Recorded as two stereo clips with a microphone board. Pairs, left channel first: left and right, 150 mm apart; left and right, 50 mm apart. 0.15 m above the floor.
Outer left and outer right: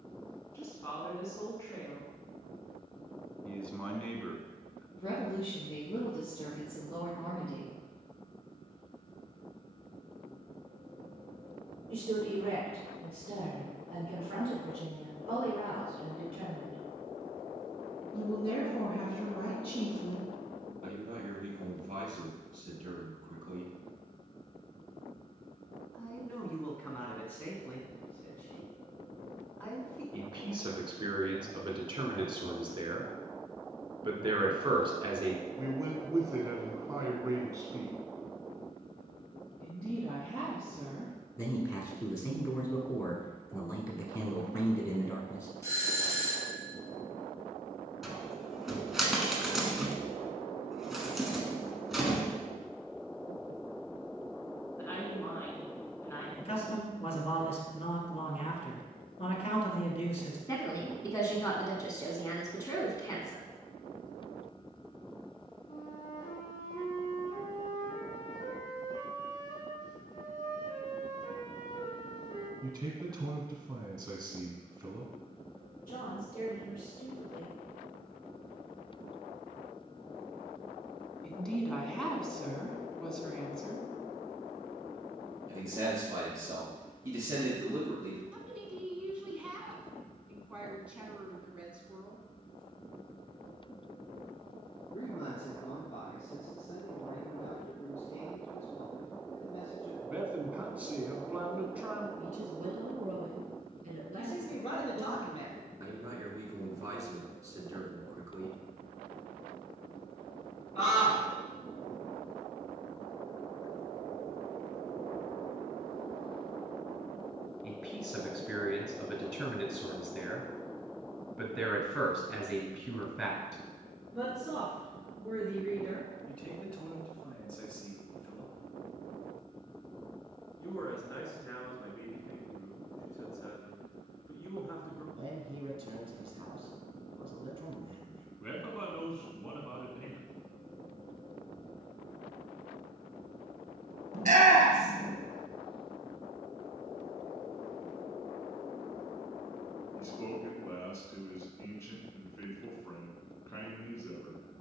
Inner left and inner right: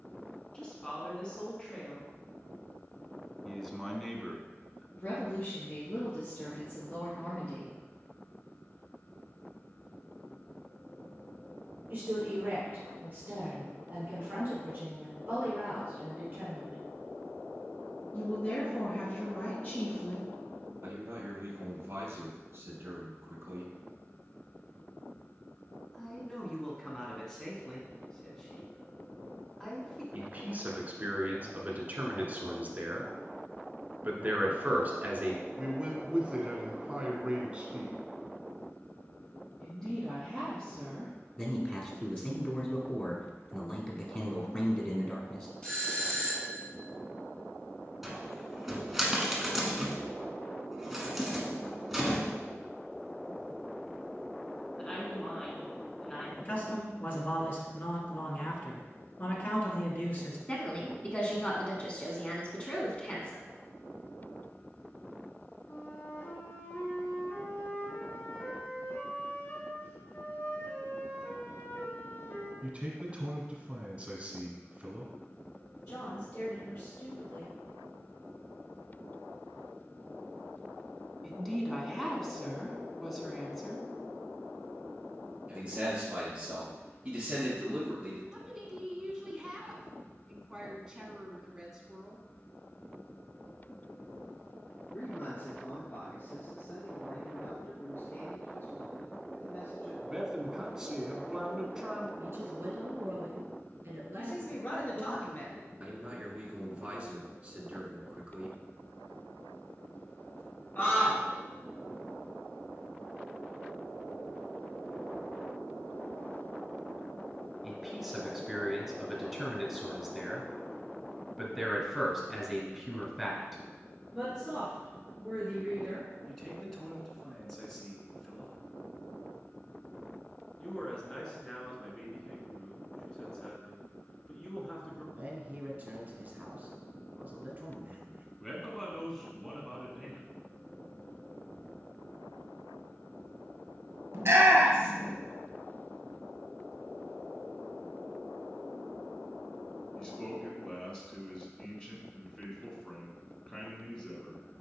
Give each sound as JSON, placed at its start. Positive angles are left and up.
{"t": 0.5, "sound": "a woman speaking", "side_deg": 20, "distance_m": 1.5}
{"t": 3.5, "sound": "a man speaking", "side_deg": 10, "distance_m": 1.0}
{"t": 5.0, "sound": "a woman speaking", "side_deg": 35, "distance_m": 2.5}
{"t": 11.9, "sound": "a woman speaking", "side_deg": -40, "distance_m": 3.0}
{"t": 18.1, "sound": "a woman speaking", "side_deg": 40, "distance_m": 2.5}
{"t": 20.8, "sound": "a man speaking", "side_deg": -55, "distance_m": 3.0}
{"t": 25.9, "sound": "a man speaking", "side_deg": 10, "distance_m": 1.3}
{"t": 30.1, "sound": "a man speaking", "side_deg": -35, "distance_m": 1.4}
{"t": 35.6, "sound": "a man speaking", "side_deg": -25, "distance_m": 1.1}
{"t": 39.6, "sound": "a woman speaking", "side_deg": 5, "distance_m": 3.0}
{"t": 41.4, "sound": "a man speaking", "side_deg": 20, "distance_m": 1.1}
{"t": 45.6, "sound": "a doorbell", "side_deg": 20, "distance_m": 1.9}
{"t": 48.0, "sound": "a cupboard door", "side_deg": 0, "distance_m": 1.4}
{"t": 54.8, "sound": "a woman speaking", "side_deg": 15, "distance_m": 1.3}
{"t": 56.4, "sound": "a man speaking", "side_deg": 40, "distance_m": 1.8}
{"t": 60.5, "sound": "a woman speaking", "side_deg": 25, "distance_m": 1.3}
{"t": 65.7, "sound": "a flute", "side_deg": 55, "distance_m": 3.5}
{"t": 72.6, "sound": "a man speaking", "side_deg": -25, "distance_m": 1.3}
{"t": 75.9, "sound": "a woman speaking", "side_deg": 65, "distance_m": 3.0}
{"t": 81.2, "sound": "a woman speaking", "side_deg": 5, "distance_m": 1.4}
{"t": 85.5, "sound": "a man speaking", "side_deg": -25, "distance_m": 3.0}
{"t": 88.3, "sound": "a woman speaking", "side_deg": -10, "distance_m": 1.2}
{"t": 94.9, "sound": "a man speaking", "side_deg": 40, "distance_m": 3.0}
{"t": 100.0, "sound": "a man speaking", "side_deg": -10, "distance_m": 1.0}
{"t": 102.2, "sound": "a woman speaking", "side_deg": -55, "distance_m": 2.5}
{"t": 104.2, "sound": "a man speaking", "side_deg": 40, "distance_m": 2.0}
{"t": 105.8, "sound": "a man speaking", "side_deg": -25, "distance_m": 1.8}
{"t": 110.8, "sound": "a scream", "side_deg": 50, "distance_m": 3.0}
{"t": 117.6, "sound": "a man speaking", "side_deg": 5, "distance_m": 1.2}
{"t": 124.1, "sound": "a woman speaking", "side_deg": -5, "distance_m": 2.0}
{"t": 126.2, "sound": "a man speaking", "side_deg": 10, "distance_m": 2.0}
{"t": 130.6, "sound": "a man speaking", "side_deg": 20, "distance_m": 1.8}
{"t": 135.1, "sound": "a man speaking", "side_deg": -35, "distance_m": 1.4}
{"t": 138.4, "sound": "a man speaking", "side_deg": 5, "distance_m": 1.1}
{"t": 144.1, "sound": "a shout", "side_deg": -55, "distance_m": 2.0}
{"t": 150.0, "sound": "a man speaking", "side_deg": 20, "distance_m": 1.6}